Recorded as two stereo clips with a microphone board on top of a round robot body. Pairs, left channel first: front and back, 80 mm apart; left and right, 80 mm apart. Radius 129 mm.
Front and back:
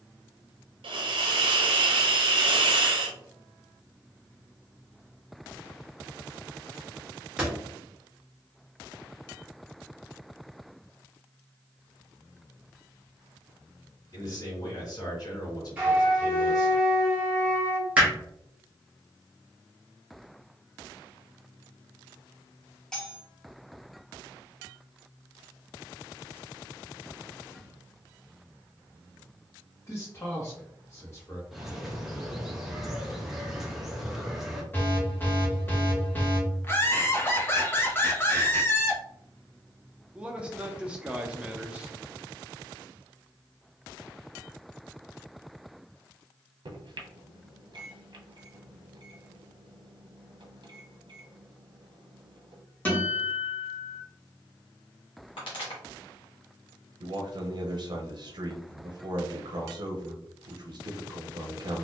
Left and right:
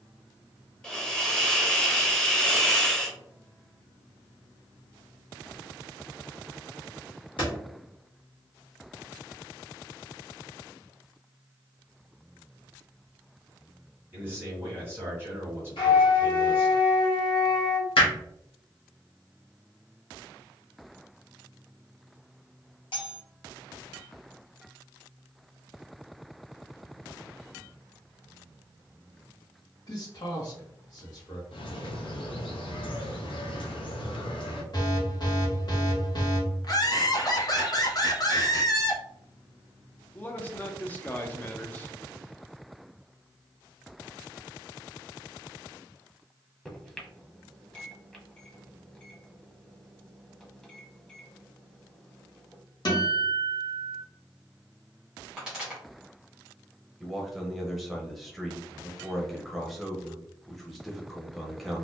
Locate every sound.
0.8 s a hiss: 170° left, 0.7 m
7.4 s a door slam: 100° left, 1.7 m
14.1 s a man speaking: 30° right, 2.0 m
15.8 s a flute: 105° left, 1.4 m
18.0 s hammering: 105° left, 1.0 m
22.9 s cutlery clinking: 80° left, 1.0 m
29.9 s a man speaking: 60° left, 1.2 m
31.5 s a bird: 95° left, 0.7 m
34.7 s an alarm: 65° left, 1.6 m
36.6 s laughter: 60° left, 1.2 m
40.1 s a man speaking: 125° left, 0.7 m
46.6 s a microwave: 170° left, 1.1 m
52.9 s a guitar: 70° left, 1.7 m
55.4 s a pop: 10° right, 1.4 m
57.0 s a man speaking: straight behind, 0.8 m